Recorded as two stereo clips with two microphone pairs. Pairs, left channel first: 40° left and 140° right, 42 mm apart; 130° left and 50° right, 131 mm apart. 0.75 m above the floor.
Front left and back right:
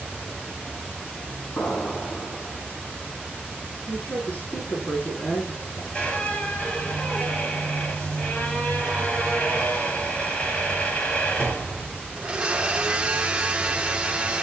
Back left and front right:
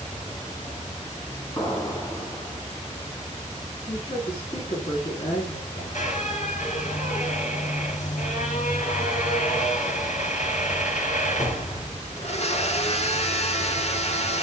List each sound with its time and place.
1.6 s an explosion: 60° left, 6 m
3.9 s a woman speaking: 90° left, 9 m
5.7 s a squeak: 105° left, 8 m
12.2 s a blender: 160° left, 2 m